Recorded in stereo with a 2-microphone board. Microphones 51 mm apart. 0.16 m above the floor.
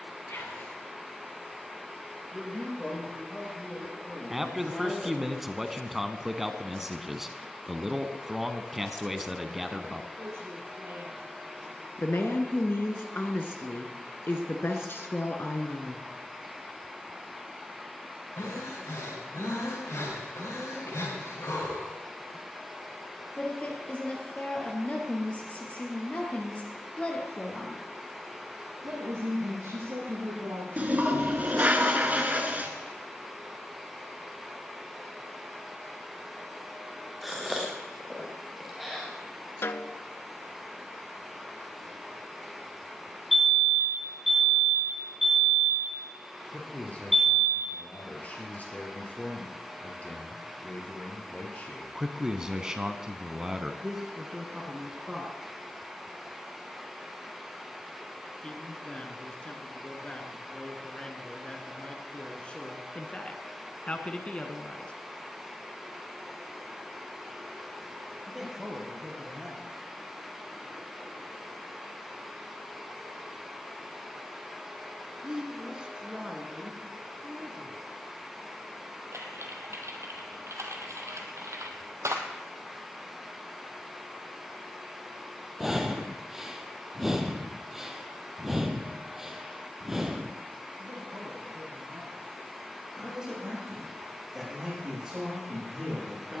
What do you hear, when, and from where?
0.3 s whispering: 55° left (ahead or behind), 3 m
2.3 s a man speaking: 15° left (ahead or behind), 8 m
4.3 s a man speaking: 5° right (ahead or behind), 1.0 m
10.2 s a woman speaking: 60° right (ahead or behind), 5 m
12.0 s a woman speaking: 50° left (ahead or behind), 1.9 m
18.4 s breathing: 70° left (ahead or behind), 9.5 m
23.4 s a woman speaking: 30° left (ahead or behind), 3 m
28.8 s a woman speaking: 55° right (ahead or behind), 8.5 m
30.8 s a toilet flushing: 30° right (ahead or behind), 1.4 m
37.2 s a gasp: 5° right (ahead or behind), 3.5 m
39.6 s a snare drum: 55° left (ahead or behind), 0.5 m
43.3 s a fire alarm: centre (ahead or behind), 8 m
46.5 s a man speaking: 30° left (ahead or behind), 3 m
52.0 s a man speaking: 15° right (ahead or behind), 1.0 m
53.8 s a man speaking: 10° right (ahead or behind), 1.8 m
58.4 s a man speaking: 20° left (ahead or behind), 2 m
63.0 s a man speaking: 25° left (ahead or behind), 1.4 m
68.3 s a man speaking: 5° right (ahead or behind), 4.5 m
75.2 s a woman speaking: 20° right (ahead or behind), 2 m
79.1 s typing on a keyboard: 70° right (ahead or behind), 1.7 m
85.6 s breathing: 10° right (ahead or behind), 1.3 m
90.8 s a man speaking: 65° right (ahead or behind), 6 m
93.0 s a man speaking: 15° right (ahead or behind), 9 m